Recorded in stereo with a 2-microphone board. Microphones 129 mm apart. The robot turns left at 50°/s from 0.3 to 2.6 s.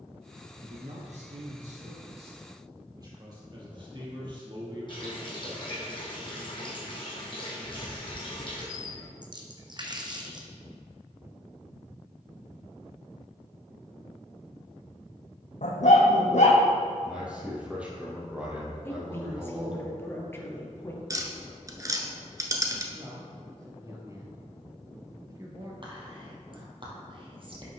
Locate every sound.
0.6 s a man speaking: 45° right, 3.5 m; by 3.4 s 145° right, 3.5 m
3.5 s a man speaking: 40° right (ahead or behind), 3.5 m
4.9 s a running tap: 40° left (ahead or behind), 3.5 m
7.6 s a squeak: 25° left (ahead or behind), 0.6 m
9.2 s a splash: 35° right (ahead or behind), 1.3 m
15.6 s a dog barking: 70° left (ahead or behind), 1.9 m
17.0 s a man speaking: 10° right (ahead or behind), 2.5 m
18.9 s a woman speaking: 20° left (ahead or behind), 2 m
21.1 s tapping: 25° right (ahead or behind), 1.2 m
22.9 s a man speaking: 25° right (ahead or behind), 2 m
25.8 s whispering: 40° right (ahead or behind), 3 m